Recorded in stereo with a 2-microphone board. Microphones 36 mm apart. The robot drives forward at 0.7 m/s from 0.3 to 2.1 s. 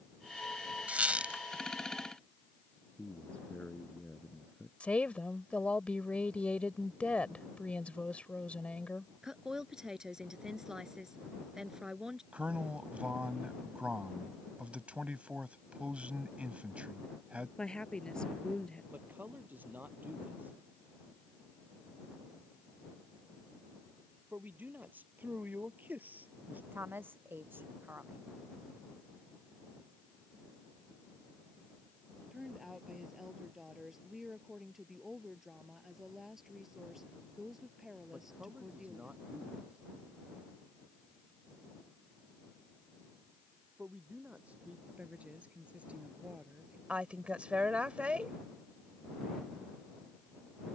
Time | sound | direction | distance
0.9 | a squeak | 40° right (ahead or behind) | ?
3.0 | a man speaking | 30° left (ahead or behind) | ?
4.8 | a woman speaking | 35° left (ahead or behind) | ?
9.2 | a woman speaking | 15° right (ahead or behind) | ?
12.3 | a man speaking | 35° right (ahead or behind) | ?
17.6 | a woman speaking | 20° left (ahead or behind) | ?
18.9 | a man speaking | 55° right (ahead or behind) | ?
25.2 | a man speaking | 55° right (ahead or behind) | ?
26.7 | a woman speaking | 70° right (ahead or behind) | ?
32.3 | a woman speaking | 10° right (ahead or behind) | ?
38.1 | a man speaking | 40° right (ahead or behind) | ?
45.0 | a woman speaking | 35° right (ahead or behind) | ?
46.9 | a woman speaking | 35° right (ahead or behind) | ?